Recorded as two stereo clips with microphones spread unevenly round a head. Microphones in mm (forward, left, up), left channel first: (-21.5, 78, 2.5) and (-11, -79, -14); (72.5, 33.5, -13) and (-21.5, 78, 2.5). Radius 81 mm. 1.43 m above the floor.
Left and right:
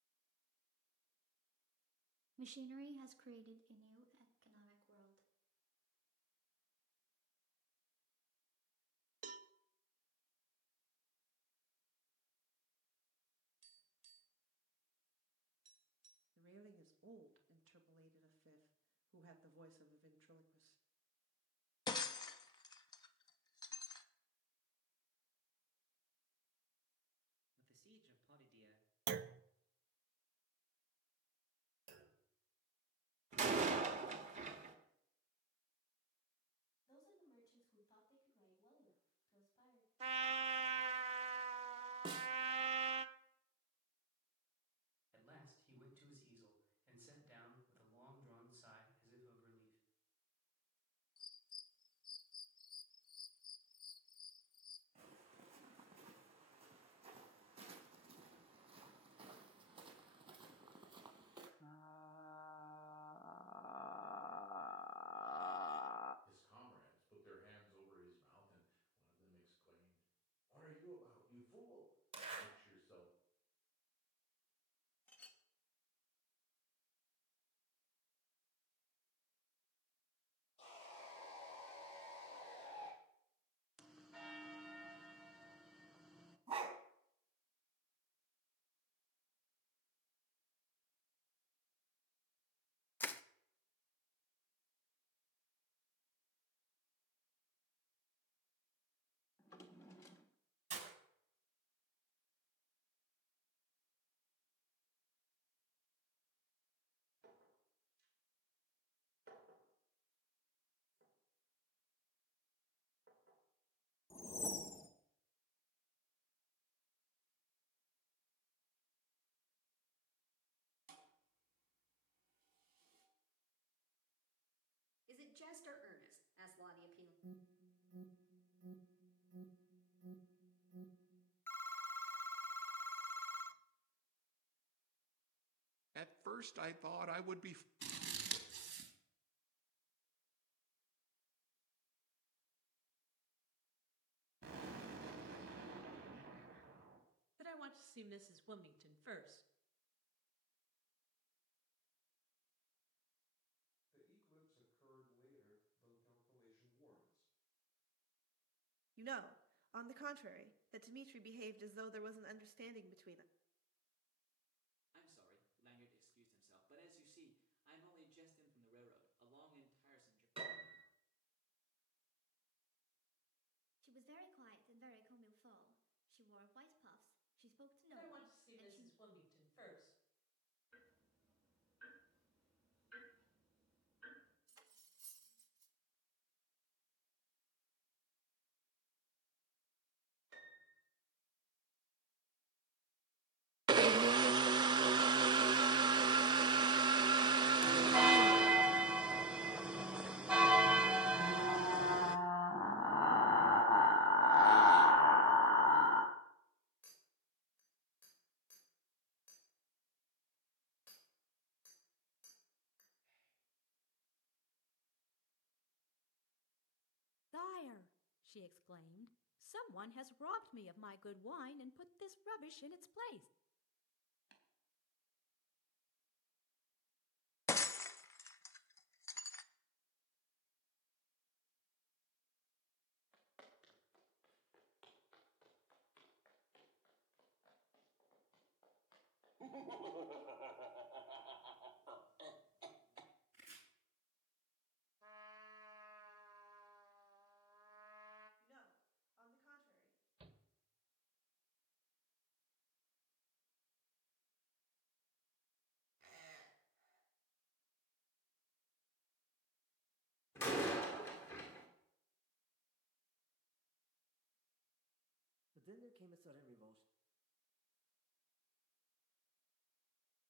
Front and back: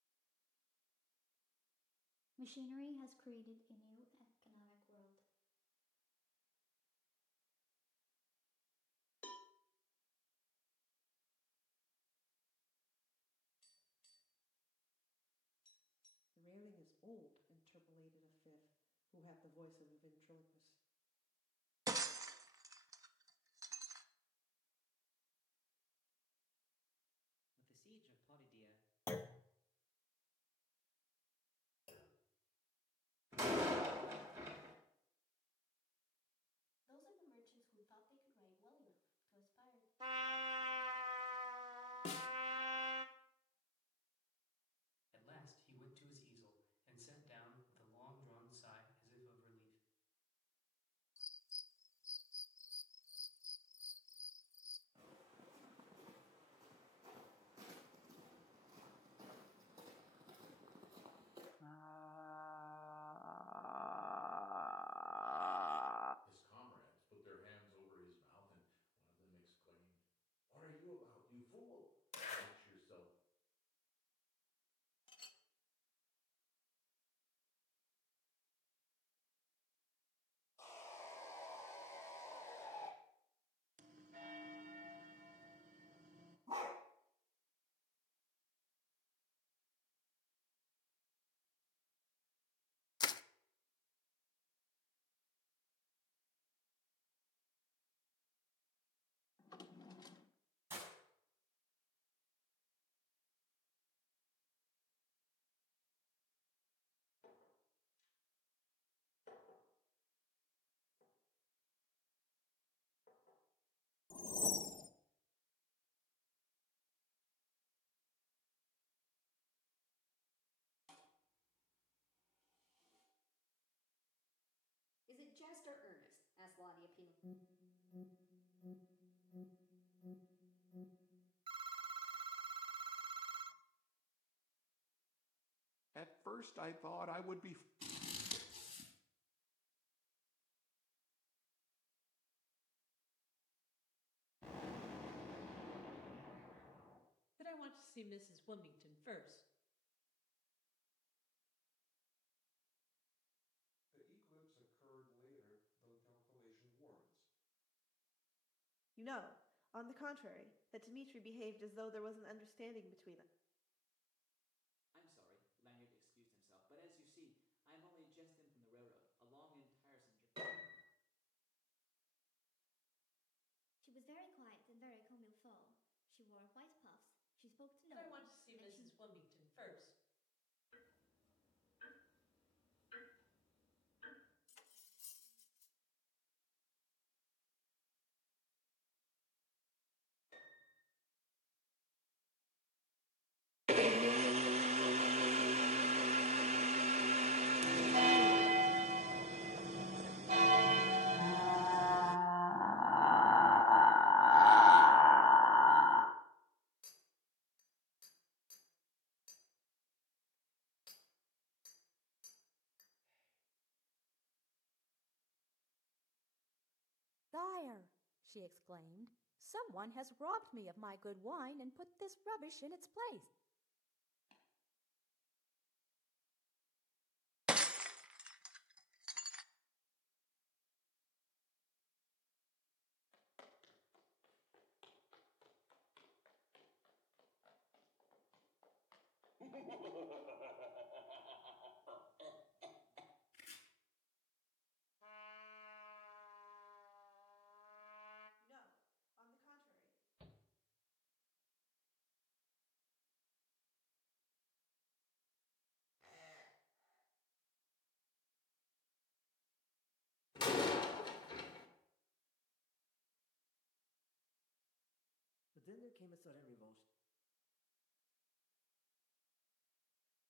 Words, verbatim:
Machinery has created a new economic world. The railing is old, interpolated a fifth, who had the voice of a ventriloquist. With the siege of Potidaea, those are the merchants who thought they could write well enough to aspire. At last he went to his easel and sat down with a long-drawn sigh as if of relief. His comrades put their hands over his mouth, and one of them exclaimed, "What are you about, you fool? Watch yourself." Is it jest or earnest? Asked Lottie appealing. At first I thought I would be... But I want to see Missus Wilmington first. The eclipse occurred later than calculation warrants. You know, on the contrary, that Dmitri behaved as though there was an understanding between them. I'm sorry, Lanyard excused himself, but as you see, I am only just in from the railroad, a long and tiresome journey. She was very quiet and very comme il faut. She wore white puffs. She spoke to no one. I want to see Missus Wilmington first. Sire, she exclaimed, someone has robbed me of my good wine and put this rubbish in its place. On the contrary. But then there came a sudden revolt.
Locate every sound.
2.4 s a woman speaking: 140° right, 0.8 m; by 5.3 s 85° right, 4.5 m
9.2 s a cowbell: 105° right, 0.9 m
13.6 s tapping: 90° right, 4.5 m
16.4 s a woman speaking: 85° right, 2.5 m
21.9 s breaking glass: 135° left, 0.9 m
27.6 s a man speaking: 55° right, 3 m
29.1 s a clunk: 100° right, 0.7 m
31.9 s a clunk: 80° right, 2.5 m
33.3 s a door slam: 130° right, 2.5 m
36.9 s a woman speaking: 25° left, 8.5 m
40.0 s a trumpet: 140° right, 1.1 m
42.0 s a snare drum: 25° right, 1.6 m
45.1 s a man speaking: 5° right, 8.5 m
51.2 s a bird: 30° left, 0.6 m
55.0 s footsteps: 140° right, 6.5 m; by 61.5 s 150° right, 3 m
61.6 s frying: 50° left, 0.8 m
66.2 s a man speaking: 15° left, 9 m
72.1 s a zipper: 25° right, 6.5 m
75.1 s a clink: 15° left, 1.5 m
80.6 s sawing: 40° left, 9 m
83.8 s a bell: 170° right, 1.3 m
86.5 s a dog barking: 140° right, 4 m
93.0 s crushing: 15° left, 0.7 m
99.4 s a drawer: 25° left, 1.3 m
100.7 s breaking glass: 130° right, 5 m
107.2 s a clink: 50° right, 4 m
114.1 s a whoosh: 20° left, 1.5 m
120.9 s a thud: 115° right, 5.5 m
125.1 s a woman speaking: 90° right, 4 m
127.2 s an alarm: 95° right, 2 m
131.5 s a phone ringing: 165° left, 0.7 m
135.9 s a man speaking: 95° right, 0.7 m
137.8 s scissors: 80° right, 3 m
144.4 s an explosion: 110° right, 5 m
147.4 s a woman speaking: 65° right, 2.0 m
153.9 s a man speaking: 25° left, 6.5 m
159.0 s a woman speaking: 115° right, 1.3 m
164.9 s a man speaking: 130° right, 2.5 m
170.4 s a piano: 145° right, 6 m
173.8 s a woman speaking: 55° right, 2 m
177.9 s a woman speaking: 25° left, 7 m
180.7 s ticking: 10° left, 8.5 m
184.5 s cutlery clinking: 15° right, 1.4 m
190.3 s a piano: 65° right, 4.5 m
193.7 s a blender: 150° right, 0.5 m
197.6 s a bell: 170° right, 0.8 m
201.2 s frying: 25° left, 6 m
206.8 s a clink: 15° left, 5 m
213.0 s whispering: 115° right, 7 m
217.3 s a woman speaking: 90° left, 0.6 m
224.3 s tapping: 80° right, 3 m
227.5 s breaking glass: 115° left, 0.6 m
233.1 s footsteps: 5° right, 6.5 m; by 240.2 s 35° left, 9.5 m
239.4 s laughter: 150° right, 1.1 m
243.3 s chopping: 10° right, 8 m
245.0 s a trumpet: 20° right, 2 m
248.4 s a woman speaking: 10° left, 9 m
250.2 s a shout: 140° right, 2 m
256.0 s a squeak: 115° right, 5 m
260.4 s a door slam: 20° left, 3.5 m
265.6 s a man speaking: 25° right, 1.5 m